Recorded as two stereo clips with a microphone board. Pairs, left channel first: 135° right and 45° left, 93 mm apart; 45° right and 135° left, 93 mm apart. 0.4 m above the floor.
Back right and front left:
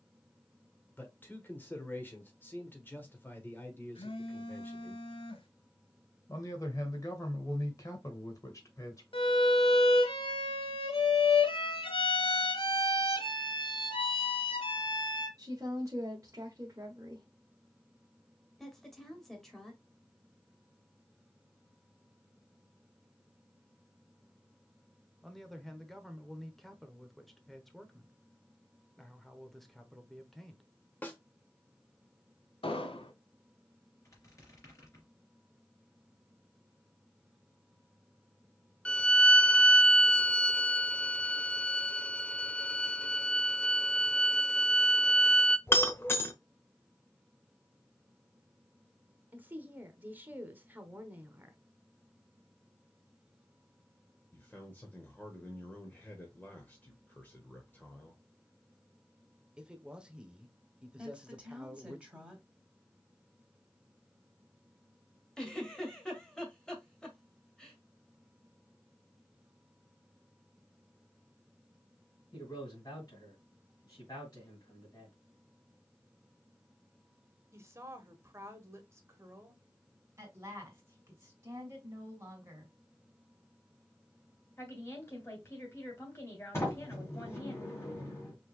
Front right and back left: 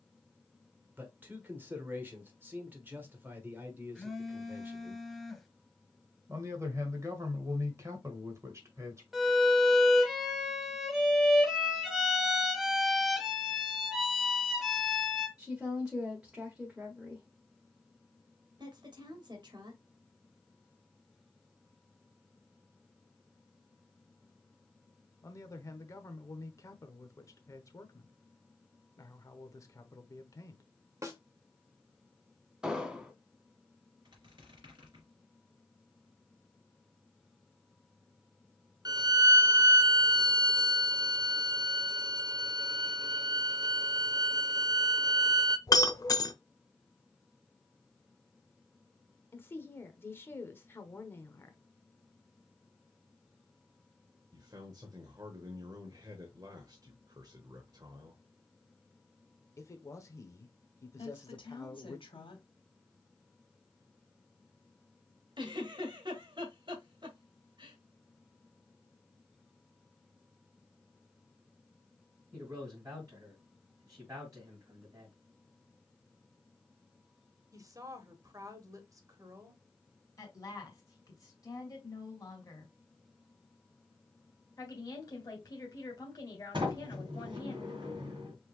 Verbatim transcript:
But two considerations seem to justify the ideas of the convention. On the other hand, the government will need capital with which to pay its... She fell into an abstracted reverie. That's the town, said Trot. On the other hand, the government will need capital with which to pay its workmen. Now, how will this capital be obtained? And see here, these shoes, how worn they are. You found something harder than your own head at last, you cursed reptile. If it was he, he possesses That's the a power which... Trot. He arose and bowed to her. She bowed to him from the bed. He saw her proud lips curl. At last, he could stand it no longer. Raggedy Ann can play Peter Peter Pumpkin Eater on the piano with one hand.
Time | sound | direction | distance
1.0 | a man speaking | straight behind | 1.3 m
4.0 | a phone buzzing | 135° right | 0.9 m
6.3 | a man speaking | 175° right | 1.7 m
9.1 | a violin | 140° right | 1.2 m
15.4 | a woman speaking | 60° left | 1.4 m
18.6 | a woman speaking | 140° left | 1.8 m
25.2 | a man speaking | 45° right | 0.9 m
31.0 | a snare drum | 165° left | 1.0 m
32.6 | an explosion | 145° right | 0.8 m
34.0 | a squeak | 170° left | 2.5 m
38.9 | a violin | 150° left | 0.5 m
45.7 | breaking glass | 75° right | 0.9 m
49.3 | a woman speaking | 5° right | 1.0 m
54.3 | a man speaking | 160° left | 1.0 m
59.6 | a man speaking | 25° right | 1.0 m
61.0 | a woman speaking | 30° right | 2 m
65.4 | a giggle | 145° left | 1.6 m
72.3 | a man speaking | 175° right | 2.5 m
77.5 | a woman speaking | 95° left | 1.3 m
80.2 | a woman speaking | 5° right | 2.5 m
84.6 | a woman speaking | 85° right | 1.9 m
86.5 | a sliding door | 165° left | 2.5 m